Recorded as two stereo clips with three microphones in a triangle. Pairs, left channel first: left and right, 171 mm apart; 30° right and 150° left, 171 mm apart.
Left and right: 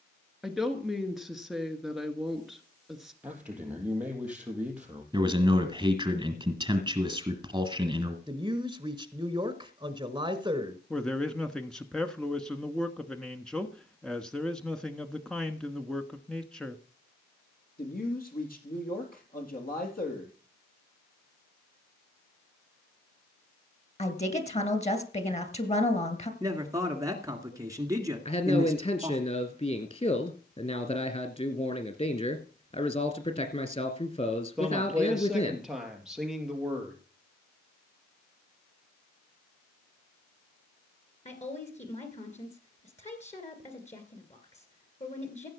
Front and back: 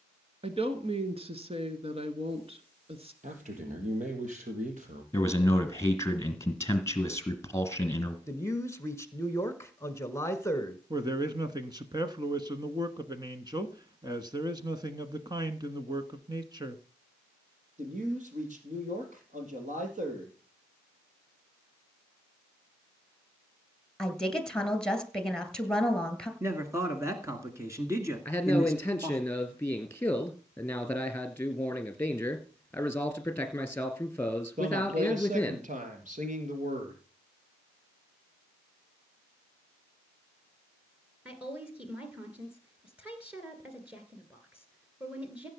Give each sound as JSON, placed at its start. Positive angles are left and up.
{"t": 0.4, "sound": "a woman speaking", "azimuth_deg": -175, "distance_m": 1.4}
{"t": 3.2, "sound": "a man speaking", "azimuth_deg": -170, "distance_m": 4.0}
{"t": 5.1, "sound": "a man speaking", "azimuth_deg": -80, "distance_m": 1.8}
{"t": 8.3, "sound": "a man speaking", "azimuth_deg": -80, "distance_m": 1.3}
{"t": 10.9, "sound": "a man speaking", "azimuth_deg": 170, "distance_m": 1.1}
{"t": 17.8, "sound": "a man speaking", "azimuth_deg": 115, "distance_m": 4.0}
{"t": 24.0, "sound": "a woman speaking", "azimuth_deg": 55, "distance_m": 2.0}
{"t": 26.4, "sound": "a man speaking", "azimuth_deg": -145, "distance_m": 1.8}
{"t": 28.2, "sound": "a man speaking", "azimuth_deg": 45, "distance_m": 2.0}
{"t": 34.6, "sound": "a man speaking", "azimuth_deg": 180, "distance_m": 2.5}
{"t": 41.2, "sound": "a woman speaking", "azimuth_deg": 70, "distance_m": 2.5}